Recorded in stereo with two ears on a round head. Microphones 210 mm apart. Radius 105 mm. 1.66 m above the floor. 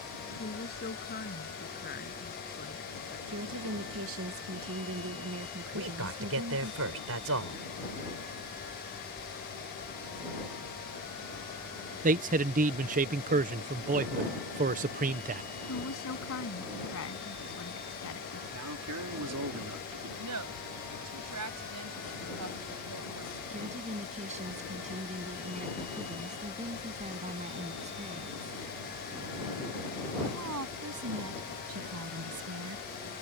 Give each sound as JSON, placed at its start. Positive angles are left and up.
{"t": 0.4, "sound": "a woman speaking", "side_deg": 40}
{"t": 3.3, "sound": "a woman speaking", "side_deg": -60}
{"t": 5.7, "sound": "a man speaking", "side_deg": -60}
{"t": 12.0, "sound": "a man speaking", "side_deg": -35}
{"t": 15.7, "sound": "a woman speaking", "side_deg": 65}
{"t": 18.5, "sound": "a man speaking", "side_deg": -75}
{"t": 20.2, "sound": "a woman speaking", "side_deg": -80}
{"t": 23.5, "sound": "a woman speaking", "side_deg": -30}
{"t": 30.3, "sound": "a woman speaking", "side_deg": -70}